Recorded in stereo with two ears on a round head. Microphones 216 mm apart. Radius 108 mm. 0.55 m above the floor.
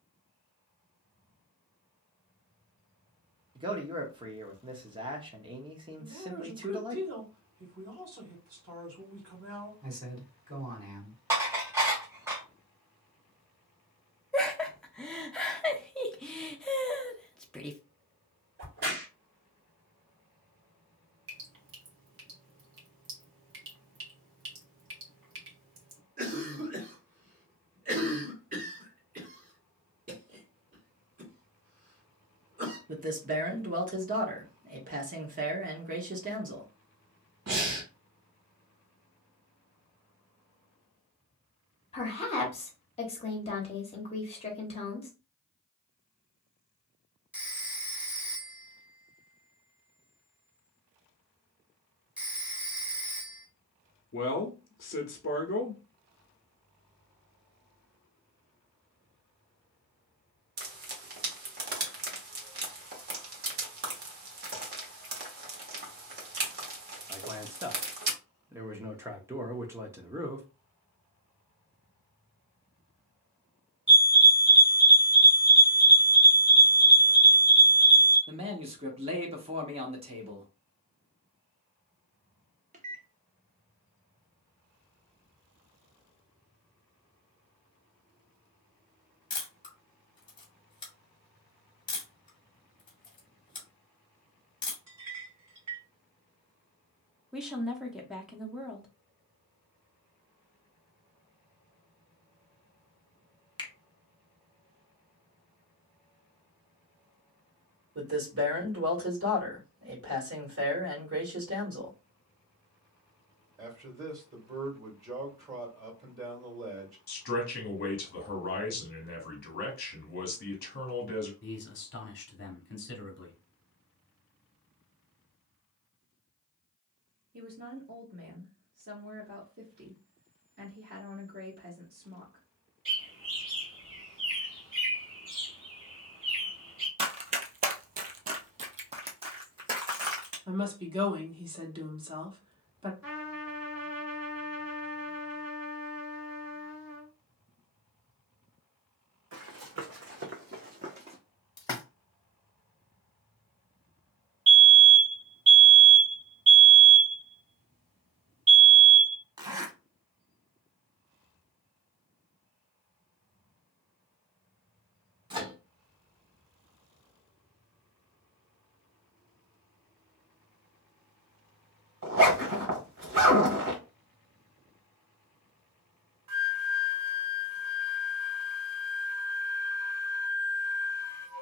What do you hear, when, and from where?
3.5 s a man speaking: 20° right (ahead or behind), 0.8 m
6.0 s a man speaking: 65° right (ahead or behind), 2 m
9.8 s a man speaking: 30° right (ahead or behind), 1.5 m
11.3 s dishes clattering: 10° right (ahead or behind), 1.1 m
14.3 s laughter: 5° left (ahead or behind), 0.6 m
18.6 s a crack: 40° right (ahead or behind), 1.8 m
21.3 s dripping: 55° right (ahead or behind), 1.2 m
26.2 s a cough: 35° right (ahead or behind), 1.6 m
32.9 s a man speaking: 35° right (ahead or behind), 0.9 m
37.5 s breathing: 75° right (ahead or behind), 1.5 m
41.9 s a woman speaking: 25° left (ahead or behind), 1.1 m
47.3 s a phone ringing: 5° right (ahead or behind), 0.7 m
54.1 s a man speaking: 45° left (ahead or behind), 0.8 m
60.6 s frying: 45° right (ahead or behind), 1.0 m
67.1 s a man speaking: 10° right (ahead or behind), 0.6 m
73.9 s a fire alarm: centre (ahead or behind), 1.9 m
78.3 s a man speaking: 25° right (ahead or behind), 1.0 m
82.7 s a microwave: 30° right (ahead or behind), 0.6 m
89.3 s a camera shutter: 20° left (ahead or behind), 1.4 m
94.9 s a clink: 80° right, 2.0 m
97.3 s a woman speaking: centre (ahead or behind), 0.7 m
103.6 s a finger snap: 20° left (ahead or behind), 0.7 m
108.0 s a man speaking: 60° right (ahead or behind), 2.0 m
113.6 s a man speaking: 30° right (ahead or behind), 1.8 m
117.1 s a man speaking: 40° left (ahead or behind), 1.5 m
121.4 s a man speaking: 50° left (ahead or behind), 1.3 m
127.3 s a woman speaking: 40° right (ahead or behind), 1.1 m
132.8 s a bird: 55° right (ahead or behind), 1.9 m
137.0 s running footsteps: 25° right (ahead or behind), 0.8 m; by 140.4 s 15° right (ahead or behind), 1.6 m
140.5 s a woman speaking: 20° right (ahead or behind), 1.0 m
143.0 s a trumpet: 10° right (ahead or behind), 1.8 m
149.3 s running footsteps: 65° right (ahead or behind), 1.5 m; by 151.2 s 25° right (ahead or behind), 1.0 m
151.6 s a splash: 20° left (ahead or behind), 0.8 m
154.5 s a fire alarm: 30° right (ahead or behind), 2 m
159.4 s a zipper: 15° right (ahead or behind), 0.7 m
165.3 s a microwave: 20° right (ahead or behind), 0.9 m
172.0 s a zipper: 45° right (ahead or behind), 1.7 m
176.3 s a flute: 75° right (ahead or behind), 1.4 m